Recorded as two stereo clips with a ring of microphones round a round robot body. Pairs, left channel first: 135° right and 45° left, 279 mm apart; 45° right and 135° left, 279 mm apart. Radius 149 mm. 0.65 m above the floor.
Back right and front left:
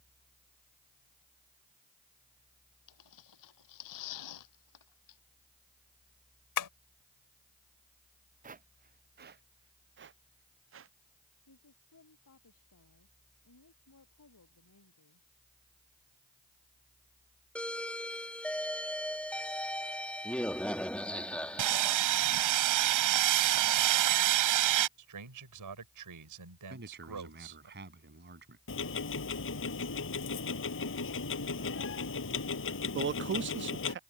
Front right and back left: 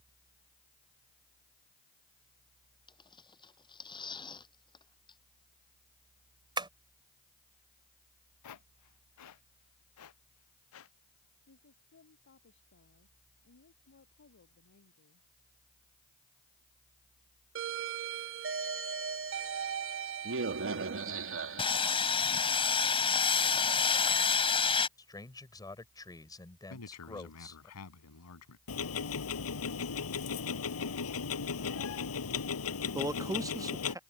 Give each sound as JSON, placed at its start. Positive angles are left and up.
{"t": 2.9, "sound": "tearing paper", "azimuth_deg": -120}
{"t": 6.6, "sound": "tapping", "azimuth_deg": -150}
{"t": 8.4, "sound": "footsteps", "azimuth_deg": -20}
{"t": 11.5, "sound": "a woman speaking", "azimuth_deg": -95}
{"t": 17.6, "sound": "a doorbell", "azimuth_deg": 140}
{"t": 21.6, "sound": "sawing", "azimuth_deg": 25}
{"t": 25.0, "sound": "a man speaking", "azimuth_deg": 30}
{"t": 26.7, "sound": "a man speaking", "azimuth_deg": -10}
{"t": 28.7, "sound": "ticking", "azimuth_deg": -85}
{"t": 33.0, "sound": "a man speaking", "azimuth_deg": 60}